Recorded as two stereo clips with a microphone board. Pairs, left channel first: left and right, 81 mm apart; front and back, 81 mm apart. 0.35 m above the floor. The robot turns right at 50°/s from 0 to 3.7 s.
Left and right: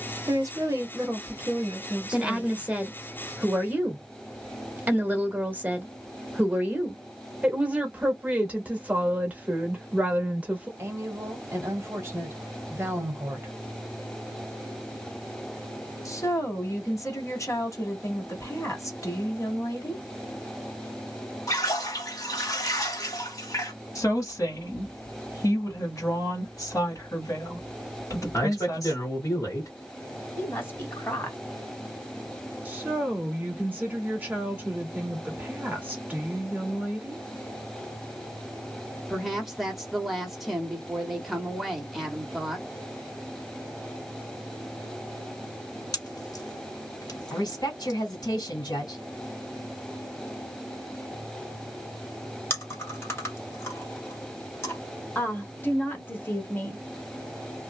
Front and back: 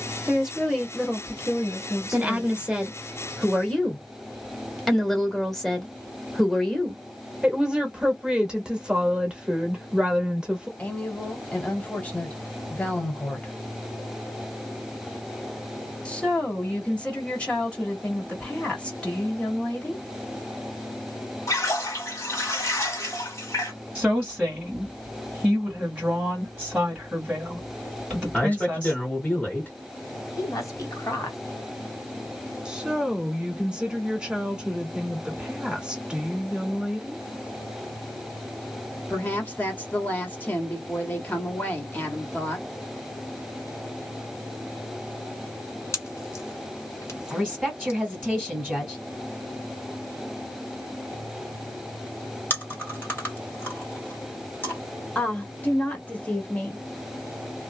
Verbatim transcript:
There's really little peculiar to observe. Then Agnes said, "Who are you?" And the little girl said, "Who are you?" It was appropriated to solid food rather than to amiable and unfortunate Valancourt. So, you consider your childhood a thing of the past, do you, young lady? So saying, he would have drawn aside her veil, but the princess... I expect dinner will be late. You must be cross. So, you consider your childhood a thing of the past, do you, young lady? Perhaps that's the last hymn before they come away, Adam thought. I respect your hesitation, Judge. Ah, do not deceive me.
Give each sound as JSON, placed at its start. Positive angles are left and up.
{"t": 0.3, "sound": "a woman speaking", "azimuth_deg": -110, "distance_m": 1.4}
{"t": 2.1, "sound": "a woman speaking", "azimuth_deg": -150, "distance_m": 1.0}
{"t": 7.4, "sound": "a woman speaking", "azimuth_deg": -120, "distance_m": 0.9}
{"t": 10.8, "sound": "a woman speaking", "azimuth_deg": -55, "distance_m": 1.2}
{"t": 16.1, "sound": "a woman speaking", "azimuth_deg": 70, "distance_m": 1.5}
{"t": 21.5, "sound": "a splash", "azimuth_deg": 50, "distance_m": 1.3}
{"t": 23.9, "sound": "a woman speaking", "azimuth_deg": 105, "distance_m": 1.6}
{"t": 28.3, "sound": "a man speaking", "azimuth_deg": 65, "distance_m": 1.6}
{"t": 30.4, "sound": "a woman speaking", "azimuth_deg": 35, "distance_m": 1.6}
{"t": 32.6, "sound": "a woman speaking", "azimuth_deg": -115, "distance_m": 1.5}
{"t": 39.1, "sound": "a woman speaking", "azimuth_deg": 0, "distance_m": 0.9}
{"t": 45.9, "sound": "a pop", "azimuth_deg": 50, "distance_m": 1.4}
{"t": 47.3, "sound": "a woman speaking", "azimuth_deg": 85, "distance_m": 1.9}
{"t": 52.5, "sound": "chewing", "azimuth_deg": 50, "distance_m": 1.7}
{"t": 55.1, "sound": "a woman speaking", "azimuth_deg": 50, "distance_m": 1.1}